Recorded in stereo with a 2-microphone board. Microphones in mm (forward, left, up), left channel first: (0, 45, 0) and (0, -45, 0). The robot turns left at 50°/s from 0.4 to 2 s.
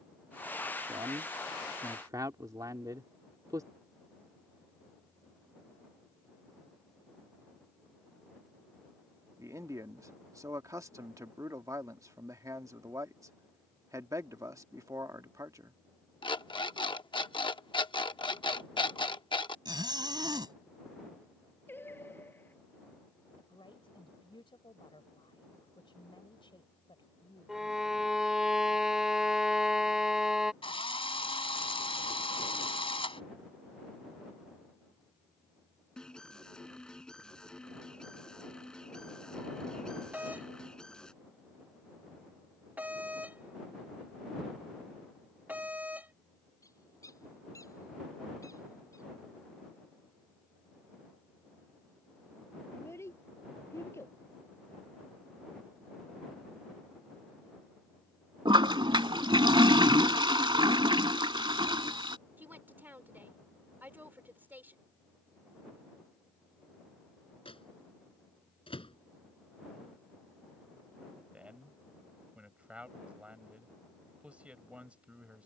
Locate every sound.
0.9 s a man speaking: 55° right (ahead or behind); by 3.6 s 45° right (ahead or behind)
9.4 s a man speaking: 40° right (ahead or behind)
16.2 s an alarm clock: 60° left (ahead or behind)
19.6 s a zipper: 50° right (ahead or behind)
21.7 s singing: 25° left (ahead or behind)
23.4 s a woman speaking: 65° left (ahead or behind)
27.5 s a violin: 5° right (ahead or behind)
30.6 s a drill: 80° left
36.0 s an alarm: 10° left (ahead or behind)
40.1 s a doorbell: 20° right (ahead or behind)
46.6 s a bird: 35° left (ahead or behind)
52.7 s a child speaking: 30° left (ahead or behind)
58.5 s a toilet flushing: 60° right (ahead or behind)
62.4 s a woman speaking: 20° right (ahead or behind)
67.5 s a microwave: 80° left
71.3 s a man speaking: 15° right (ahead or behind)